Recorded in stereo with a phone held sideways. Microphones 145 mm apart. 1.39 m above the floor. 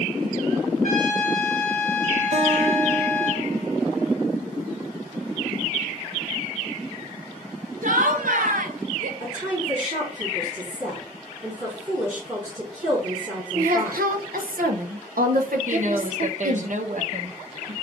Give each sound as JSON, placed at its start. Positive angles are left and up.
{"t": 0.8, "sound": "a trumpet", "side_deg": -60, "distance_m": 2.0}
{"t": 2.3, "sound": "a guitar", "side_deg": -55, "distance_m": 0.8}
{"t": 7.8, "sound": "laughter", "side_deg": -70, "distance_m": 0.6}
{"t": 9.2, "sound": "a woman speaking", "side_deg": -60, "distance_m": 3.0}
{"t": 13.5, "sound": "a woman speaking", "side_deg": -85, "distance_m": 0.7}
{"t": 15.7, "sound": "a woman speaking", "side_deg": -60, "distance_m": 0.7}